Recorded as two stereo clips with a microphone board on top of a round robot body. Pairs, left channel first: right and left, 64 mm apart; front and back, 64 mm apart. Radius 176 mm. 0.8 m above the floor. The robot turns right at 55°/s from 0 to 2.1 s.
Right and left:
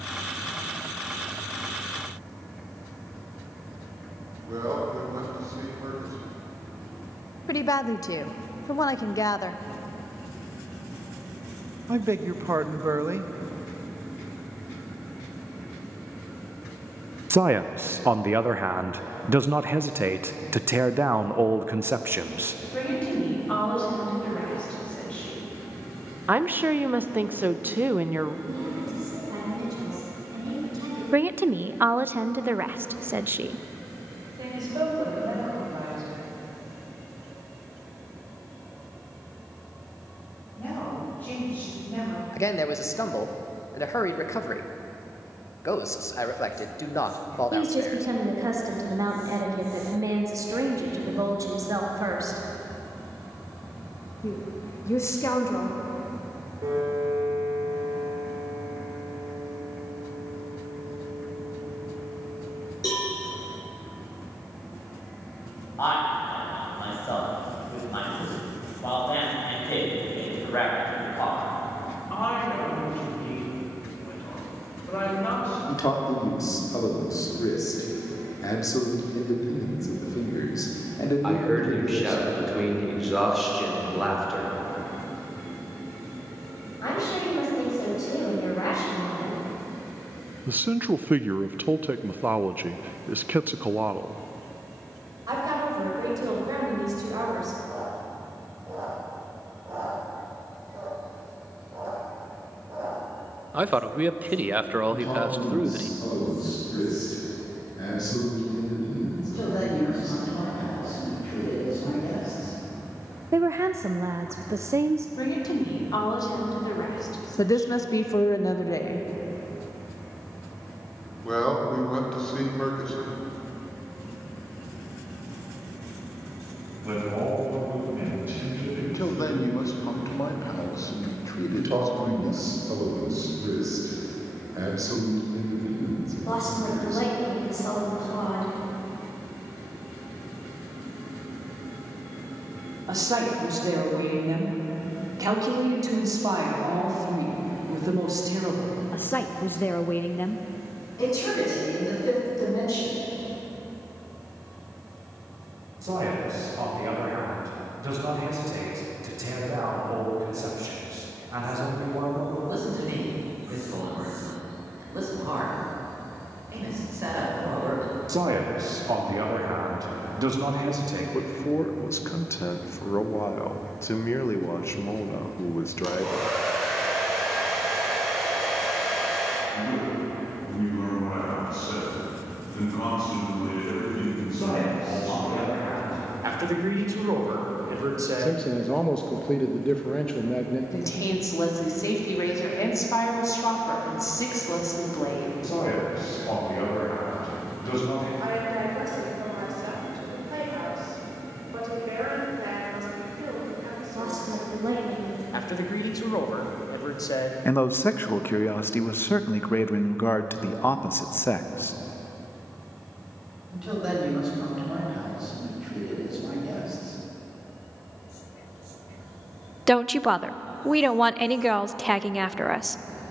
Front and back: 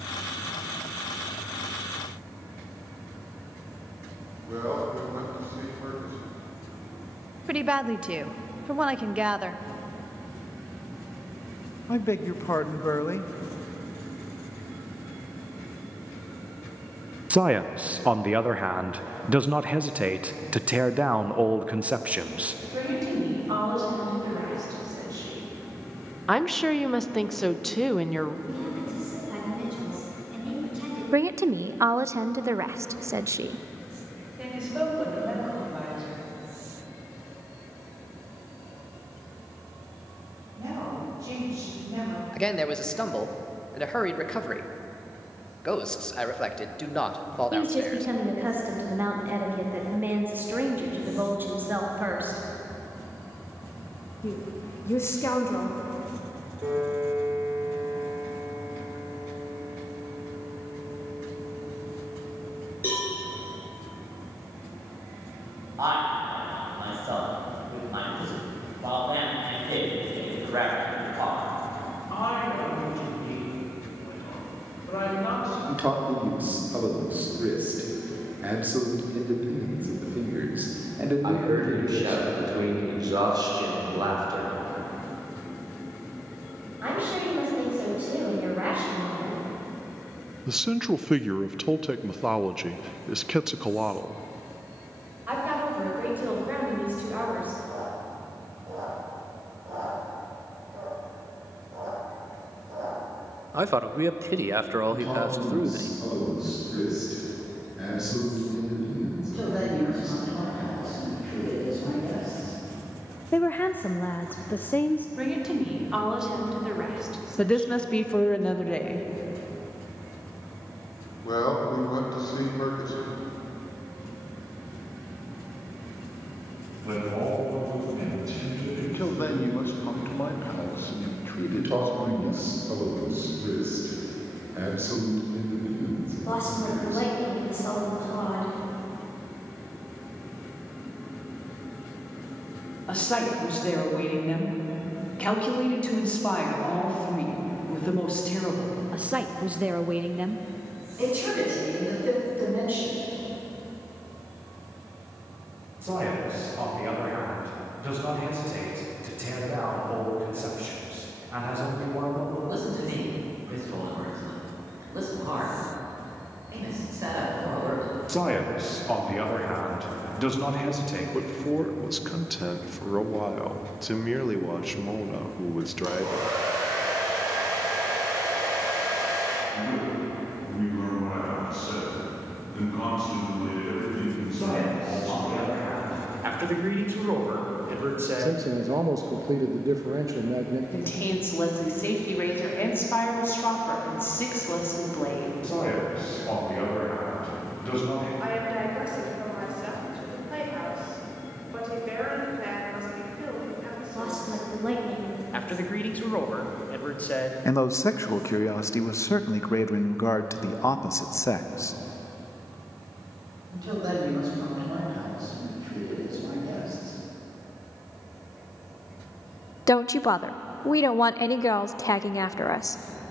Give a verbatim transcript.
Well, we went to see Ferguson. Pretty badly, too, from what I can gather. I beg your pardon, Burley. Science, on the other hand, does not hesitate to tear down old conceptions. Bring it to me, I'll attend to the rest, said she. I'm sure you must think so too in your... Bring it to me, I'll attend to the rest, said she. They spoke like a medical advisor. No, James should never... Again there was a stumble, and a hurried recovery. Ghosts, I reflected, do not fall downstairs. He was just becoming accustomed to the mountain etiquette that commands a stranger to divulge himself first. You, you scoundrel. I went myself with my pistol, while Ben and David came to grab me in the car. I know what you mean, he went on, but I am not... He taught the use of a loose wrist, absolute independence of the fingers, and a... I heard him shout between exhaustion and laughter. I'm sure you must think so too in your rational mind. The central figure of Toltec mythology is Quetzalcoatl. I've got over a great deal of ground in these two hours. I thought it would be a pity after all he passed through that he... Till then you must come to our palace and be treated as my guests. They were handsome lads with the same... Bring it to me, I'll attend to the rest. But this must be for another day. Well, we went to see Ferguson. When all were with me, until then you must come to my palace and be treated as my use of a loose wrist. Absolute independence. Blossom like the lightning of the sullen clod. A sight was there awaiting them, calculated to inspire all three with the most terrible. A sight was there awaiting them. Eternity in the fifth dimension. Science, on the other hand, does not hesitate to tear down old conceptions, and has only one goal. Listen to me, faithful herdsman. Listen hard. Amos sat up more alertly. Science, on the other hand, does not hesitate. But Fort was content for a while to merely watch Mona, who was driving. Good. When you learn what I have to say, then constitute everything you say. Science, on the other hand, after the greetings were over, Edward said, Simpson has almost completed the differential magnet. Contains Leslie safety razor and spiral stropper and six Leslie blades. Science, on the other hand, does not... I am digressing from my study to the playhouse, but a barren plan must be filled with episodes. Lost like the lightning. After the greetings were over, Edward said, and though sexual curiosity was certainly greater in regard to the opposite sex. Until then you must come to my palace and be treated as my guests. Don't you bother. We don't want any girls tagging after us.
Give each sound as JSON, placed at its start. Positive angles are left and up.
{"t": 4.5, "sound": "a man speaking", "azimuth_deg": 125, "distance_m": 3.5}
{"t": 7.5, "sound": "a woman speaking", "azimuth_deg": -110, "distance_m": 0.6}
{"t": 11.9, "sound": "a man speaking", "azimuth_deg": 45, "distance_m": 0.8}
{"t": 17.3, "sound": "a man speaking", "azimuth_deg": 120, "distance_m": 0.6}
{"t": 22.7, "sound": "a woman speaking", "azimuth_deg": -160, "distance_m": 5.5}
{"t": 26.3, "sound": "a woman speaking", "azimuth_deg": 80, "distance_m": 0.8}
{"t": 28.4, "sound": "a woman speaking", "azimuth_deg": 110, "distance_m": 7.0}
{"t": 31.1, "sound": "a woman speaking", "azimuth_deg": 140, "distance_m": 0.6}
{"t": 34.4, "sound": "a woman speaking", "azimuth_deg": 105, "distance_m": 7.0}
{"t": 40.6, "sound": "a woman speaking", "azimuth_deg": -150, "distance_m": 7.5}
{"t": 42.3, "sound": "a man speaking", "azimuth_deg": -75, "distance_m": 1.2}
{"t": 47.5, "sound": "a woman speaking", "azimuth_deg": 120, "distance_m": 1.9}
{"t": 54.2, "sound": "a woman speaking", "azimuth_deg": -50, "distance_m": 1.5}
{"t": 56.6, "sound": "a piano", "azimuth_deg": 125, "distance_m": 3.5}
{"t": 62.8, "sound": "a cowbell", "azimuth_deg": -60, "distance_m": 4.5}
{"t": 65.8, "sound": "a man speaking", "azimuth_deg": -140, "distance_m": 5.5}
{"t": 72.1, "sound": "a woman speaking", "azimuth_deg": -40, "distance_m": 5.5}
{"t": 75.7, "sound": "a man speaking", "azimuth_deg": -115, "distance_m": 2.5}
{"t": 81.2, "sound": "a man speaking", "azimuth_deg": 180, "distance_m": 3.0}
{"t": 86.8, "sound": "a woman speaking", "azimuth_deg": -115, "distance_m": 6.0}
{"t": 90.5, "sound": "a man speaking", "azimuth_deg": 105, "distance_m": 0.6}
{"t": 95.3, "sound": "a woman speaking", "azimuth_deg": 115, "distance_m": 4.0}
{"t": 97.6, "sound": "a squeak", "azimuth_deg": 150, "distance_m": 5.5}
{"t": 103.5, "sound": "a man speaking", "azimuth_deg": 150, "distance_m": 0.9}
{"t": 104.9, "sound": "a man speaking", "azimuth_deg": -100, "distance_m": 6.0}
{"t": 109.2, "sound": "a man speaking", "azimuth_deg": -95, "distance_m": 5.0}
{"t": 113.3, "sound": "a woman speaking", "azimuth_deg": 55, "distance_m": 0.6}
{"t": 115.2, "sound": "a woman speaking", "azimuth_deg": -100, "distance_m": 2.5}
{"t": 117.4, "sound": "a woman speaking", "azimuth_deg": -75, "distance_m": 1.1}
{"t": 121.2, "sound": "a man speaking", "azimuth_deg": -10, "distance_m": 3.0}
{"t": 126.8, "sound": "a man speaking", "azimuth_deg": 150, "distance_m": 7.5}
{"t": 128.8, "sound": "a man speaking", "azimuth_deg": -55, "distance_m": 1.7}
{"t": 131.5, "sound": "a man speaking", "azimuth_deg": 125, "distance_m": 3.5}
{"t": 136.3, "sound": "a woman speaking", "azimuth_deg": -55, "distance_m": 5.5}
{"t": 142.9, "sound": "a woman speaking", "azimuth_deg": 70, "distance_m": 3.0}
{"t": 148.9, "sound": "a woman speaking", "azimuth_deg": -125, "distance_m": 0.9}
{"t": 151.0, "sound": "a woman speaking", "azimuth_deg": -120, "distance_m": 7.5}
{"t": 155.8, "sound": "a man speaking", "azimuth_deg": 125, "distance_m": 6.0}
{"t": 162.5, "sound": "a man speaking", "azimuth_deg": 140, "distance_m": 5.0}
{"t": 168.1, "sound": "a man speaking", "azimuth_deg": 90, "distance_m": 2.0}
{"t": 171.1, "sound": "a man speaking", "azimuth_deg": -95, "distance_m": 1.3}
{"t": 175.8, "sound": "a hair dryer", "azimuth_deg": -175, "distance_m": 4.5}
{"t": 179.5, "sound": "a man speaking", "azimuth_deg": -85, "distance_m": 7.0}
{"t": 184.3, "sound": "a man speaking", "azimuth_deg": -80, "distance_m": 4.0}
{"t": 186.2, "sound": "a man speaking", "azimuth_deg": 125, "distance_m": 3.0}
{"t": 188.2, "sound": "a man speaking", "azimuth_deg": -165, "distance_m": 1.0}
{"t": 190.7, "sound": "a woman speaking", "azimuth_deg": -55, "distance_m": 2.5}
{"t": 195.4, "sound": "a man speaking", "azimuth_deg": -70, "distance_m": 6.5}
{"t": 198.2, "sound": "a woman speaking", "azimuth_deg": 105, "distance_m": 4.0}
{"t": 203.9, "sound": "a woman speaking", "azimuth_deg": 100, "distance_m": 2.0}
{"t": 205.3, "sound": "a man speaking", "azimuth_deg": -70, "distance_m": 1.4}
{"t": 207.4, "sound": "a man speaking", "azimuth_deg": -40, "distance_m": 0.9}
{"t": 213.5, "sound": "a man speaking", "azimuth_deg": 170, "distance_m": 6.5}
{"t": 219.7, "sound": "a woman speaking", "azimuth_deg": 0, "distance_m": 0.5}